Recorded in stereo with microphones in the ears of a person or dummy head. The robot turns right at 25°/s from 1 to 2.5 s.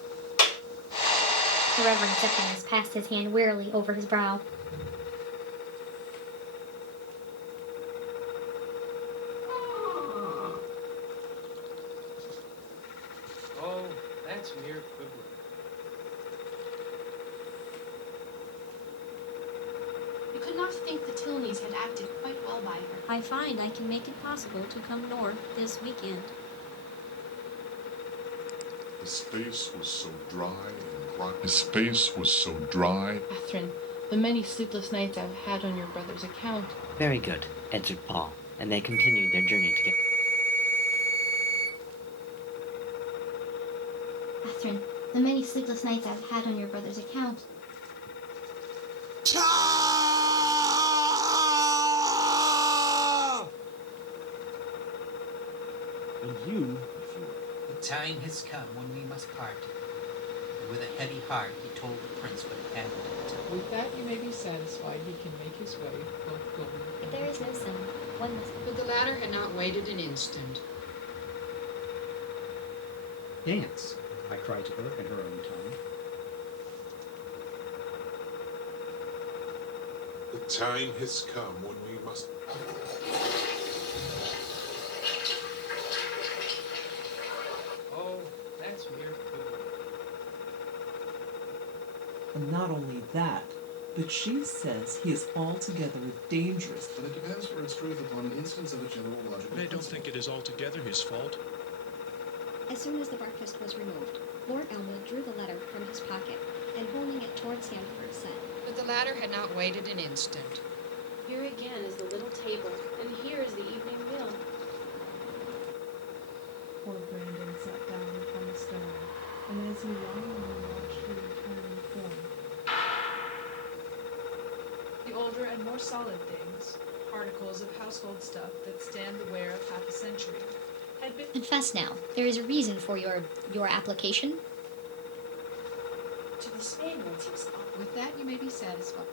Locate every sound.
0.4 s a clap: 85° left, 3.5 m
1.8 s a woman speaking: centre (ahead or behind), 1.8 m; by 4.5 s 20° right (ahead or behind), 1.8 m
4.5 s a whoosh: 40° right (ahead or behind), 2.5 m
9.4 s a squeak: 75° left (ahead or behind), 4.5 m
13.5 s a man speaking: centre (ahead or behind), 3 m
20.3 s a woman speaking: 80° left, 4 m
23.1 s a woman speaking: 70° left (ahead or behind), 1.0 m
29.0 s a man speaking: 20° left (ahead or behind), 1.8 m
31.4 s a man speaking: 5° right (ahead or behind), 0.9 m
33.3 s a woman speaking: 20° left (ahead or behind), 1.1 m
37.0 s a man speaking: 15° left (ahead or behind), 0.7 m
38.9 s a flute: 55° right (ahead or behind), 0.8 m
44.4 s a woman speaking: 75° left (ahead or behind), 1.7 m
49.2 s a scream: 15° right (ahead or behind), 0.8 m
56.2 s a man speaking: 20° left (ahead or behind), 0.6 m
57.7 s a man speaking: centre (ahead or behind), 4 m
63.5 s a woman speaking: 35° left (ahead or behind), 1.7 m
67.0 s a woman speaking: 30° left (ahead or behind), 1.0 m
68.7 s a woman speaking: 40° left (ahead or behind), 3 m
73.5 s a man speaking: 60° left (ahead or behind), 1.1 m
80.3 s a man speaking: 5° left (ahead or behind), 3.5 m
82.5 s a toilet flushing: 55° left (ahead or behind), 2.5 m
87.9 s a man speaking: 50° left (ahead or behind), 2.5 m
92.3 s a woman speaking: 50° right (ahead or behind), 0.9 m
97.0 s a man speaking: 75° left (ahead or behind), 3.5 m
99.5 s a man speaking: 60° left (ahead or behind), 0.8 m
102.7 s a woman speaking: 40° left (ahead or behind), 0.7 m
108.7 s a woman speaking: 55° right (ahead or behind), 0.7 m
111.3 s a woman speaking: 15° left (ahead or behind), 3.5 m
116.8 s a woman speaking: 15° right (ahead or behind), 1.3 m
122.7 s a gunshot: 35° left (ahead or behind), 1.4 m
125.0 s a woman speaking: 45° left (ahead or behind), 2 m
131.3 s a woman speaking: 30° right (ahead or behind), 0.8 m
136.4 s a woman speaking: 35° left (ahead or behind), 3.5 m
137.7 s a woman speaking: 80° left, 1.8 m